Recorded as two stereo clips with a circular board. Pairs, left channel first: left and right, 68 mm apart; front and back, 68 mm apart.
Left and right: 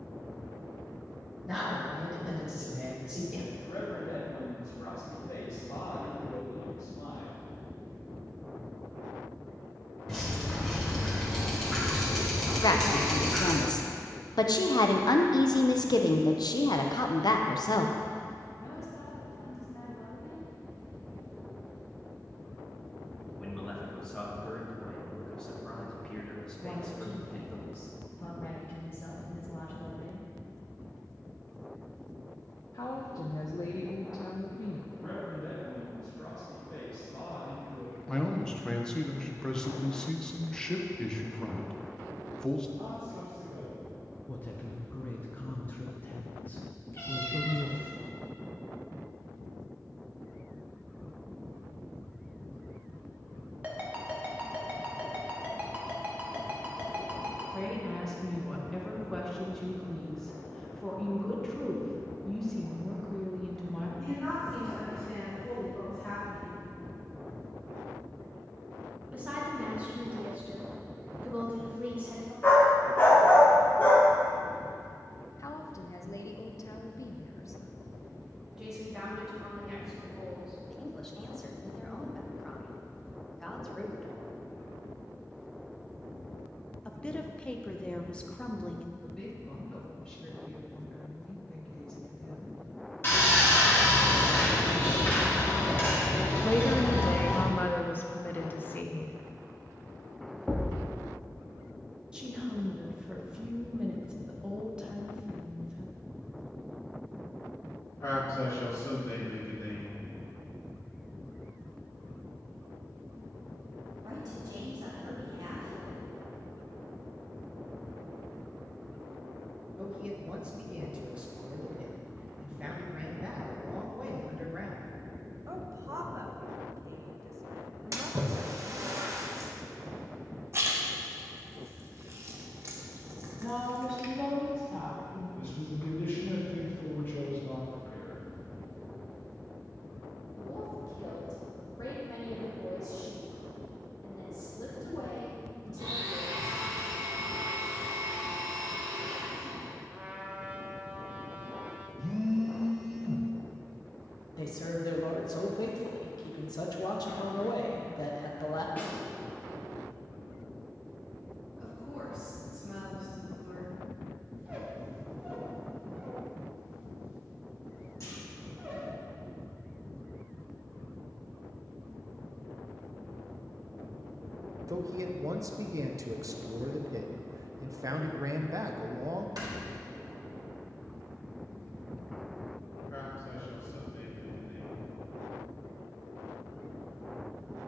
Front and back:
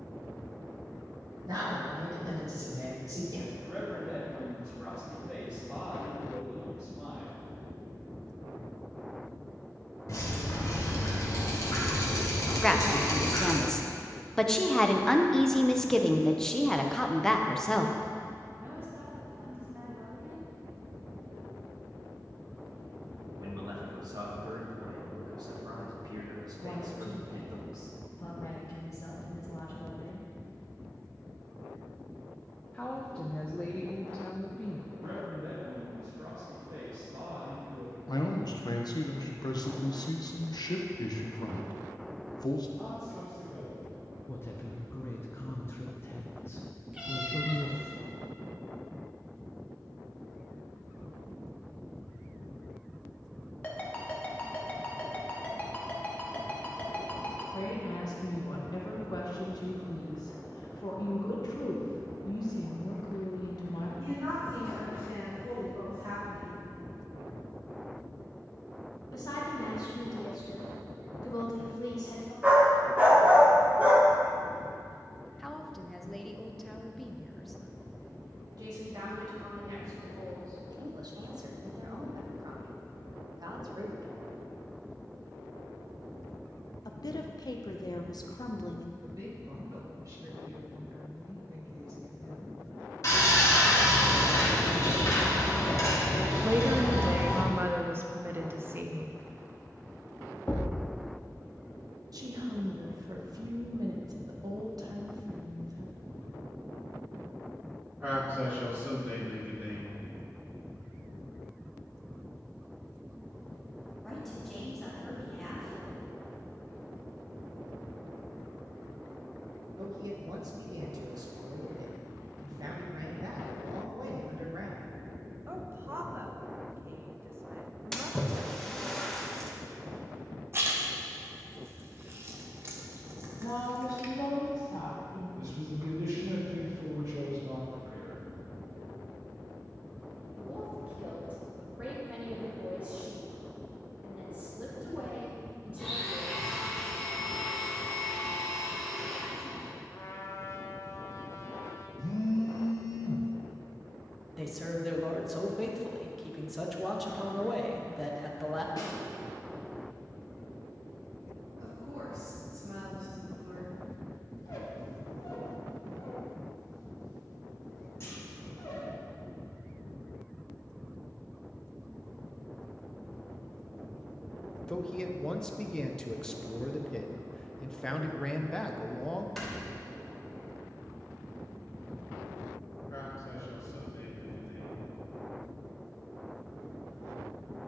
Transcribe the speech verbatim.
なるほどね、とてもですね。続いて。Represent one's frosty face by the way you smile. Scraps answered with a promise. But she had an uneasy misgiving that she had a cotton bat herself. Notice that on this bag elegant? When Malefico saw a bird fly, a look of surprise appeared on his Right, face. to focus. Talk right into himself in his logical way. How often has Lady Haventown the theme? Represent one's frosty face by the way you I almost smile. fancy that she presently sees some ship issue from it. Full. Odds comes to go. Whatever great counter-attacked will throw me off. Pray ask me whatever questions you please, for in good truth you see more clearly into my You do not seem to understand fully what was happening. Beside the master Matiestu, the golden fleece had fallen. How often has Lady Oldtower been here herself? Jason found it on the next to fold. The English answered with their own backdrop. God's rude. A bit of paper there was crumbling. A big bundle, she repeated wonderingly, then gazing at him. Later in the day, my mother was permitted to see me. She hungered for a few minutes of the old-time fiend. Perhaps I shall someday make a name. Write to James on her behalf? Though he at once began to explore the hidden, he found it ran back a long way underground. Oh, Papa, taking it this way. Enough of Ah, Mister Llewellyn, stop. This was a condition, I think, for which I was not prepared. The wolf killed a great many of the boy's sheep, and then slipped away into the woods. They served their lord so faithfully, keeping such watch upon the way, that at the last... Of course, smiled Missus McClure. Though he at once began to explore the hidden, and found it ran back a long... Perhaps I shall someday make a name.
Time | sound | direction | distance
1.4 | a man speaking | straight behind | 2.5 m
3.6 | a man speaking | 95° left | 1.5 m
10.1 | dripping | 5° left | 1.8 m
12.5 | a woman speaking | 80° left | 0.5 m
18.6 | a woman speaking | 120° left | 1.6 m
23.4 | a man speaking | 165° left | 1.2 m
26.6 | a woman speaking | 35° left | 0.9 m
32.7 | a woman speaking | 70° left | 0.6 m
34.9 | a man speaking | 165° left | 1.3 m
38.1 | a man speaking | 10° left | 0.7 m
42.8 | a man speaking | 100° right | 1.4 m
44.3 | a woman speaking | 35° left | 0.5 m
46.9 | a cat meowing | 110° left | 1.0 m
53.6 | a ringtone | 45° right | 1.0 m
57.5 | a woman speaking | 5° left | 1.3 m
64.0 | a woman speaking | 170° left | 2.5 m
69.1 | a woman speaking | 25° right | 1.6 m
72.4 | a dog barking | 130° left | 1.3 m
75.4 | a woman speaking | 85° left | 0.5 m
78.6 | a woman speaking | 175° right | 2.5 m
80.7 | a woman speaking | 170° left | 1.0 m
86.8 | a woman speaking | 15° left | 0.5 m
89.0 | a woman speaking | 165° left | 2.5 m
93.0 | sawing | 35° left | 1.9 m
96.4 | a woman speaking | 135° left | 0.6 m
100.5 | a thud | 5° right | 1.0 m
102.1 | a woman speaking | 165° right | 1.0 m
108.0 | a man speaking | 125° left | 2 m
114.0 | a woman speaking | 85° right | 2 m
119.8 | a man speaking | 165° right | 1.2 m
125.5 | a woman speaking | 130° right | 0.6 m
127.9 | a splash | 80° right | 0.8 m
130.5 | a splash | 135° right | 0.7 m
133.4 | a woman speaking | 5° left | 2.5 m
135.4 | a man speaking | 150° left | 1.4 m
140.4 | a woman speaking | 110° left | 2 m
145.8 | a blender | 85° right | 1.3 m
149.9 | a trumpet | 25° right | 0.6 m
152.0 | a phone buzzing | 5° right | 0.6 m
154.4 | a man speaking | 90° left | 1.0 m
158.8 | a snare drum | 25° left | 1.2 m
161.6 | a woman speaking | 170° right | 2.5 m
164.4 | a squeak | 20° right | 1.4 m
168.0 | a clunk | 50° left | 1.8 m
174.7 | a man speaking | 80° right | 0.5 m
179.4 | snoring | 85° right | 1.5 m
182.9 | a man speaking | 40° left | 1.2 m